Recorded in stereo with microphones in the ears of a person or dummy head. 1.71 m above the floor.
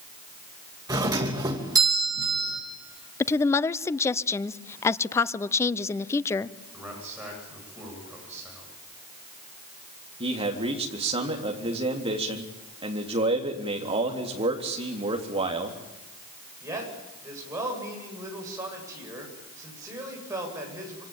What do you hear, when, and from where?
0.9 s a doorbell: 15° right (ahead or behind), 2.5 m
3.2 s a woman speaking: 15° left (ahead or behind), 0.8 m
6.7 s a man speaking: 5° right (ahead or behind), 9 m
10.2 s a man speaking: 25° right (ahead or behind), 3.5 m
16.6 s a man speaking: 10° right (ahead or behind), 8.5 m